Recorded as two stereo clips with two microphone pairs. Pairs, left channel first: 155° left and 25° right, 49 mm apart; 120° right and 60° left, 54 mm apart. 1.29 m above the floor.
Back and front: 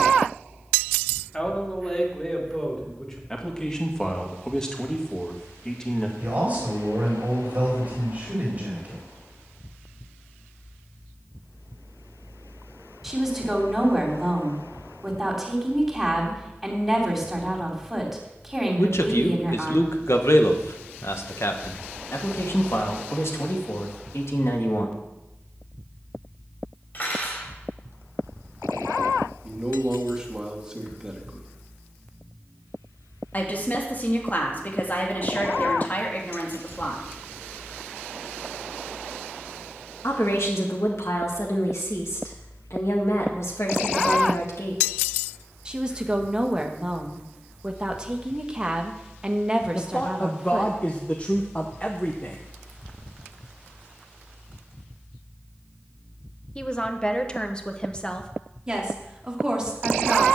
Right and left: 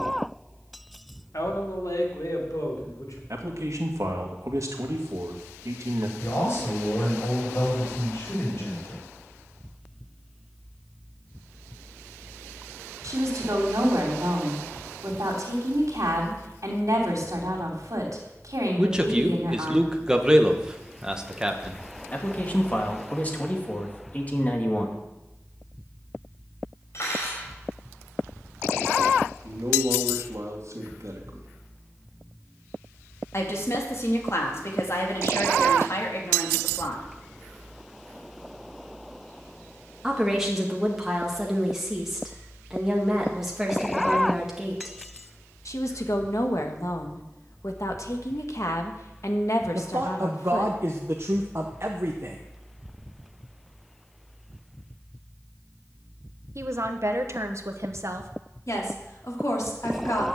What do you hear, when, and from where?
1.3 s a man speaking: 135° right, 2 m; by 3.2 s 125° right, 4 m
3.3 s a man speaking: 75° left, 2 m
6.2 s a man speaking: 85° right, 4 m
13.0 s a woman speaking: 55° left, 3 m
18.8 s a man speaking: 135° left, 1.3 m
22.1 s a man speaking: straight behind, 2 m
26.9 s cutlery clinking: 155° right, 4 m
29.4 s a man speaking: 45° left, 2.5 m
33.3 s a woman speaking: 155° right, 3 m
40.0 s a woman speaking: 145° left, 1.8 m
45.6 s a woman speaking: 100° right, 1.5 m
49.7 s a man speaking: 95° left, 1.1 m
56.5 s a woman speaking: 85° left, 1.2 m
58.7 s a woman speaking: 100° right, 2.5 m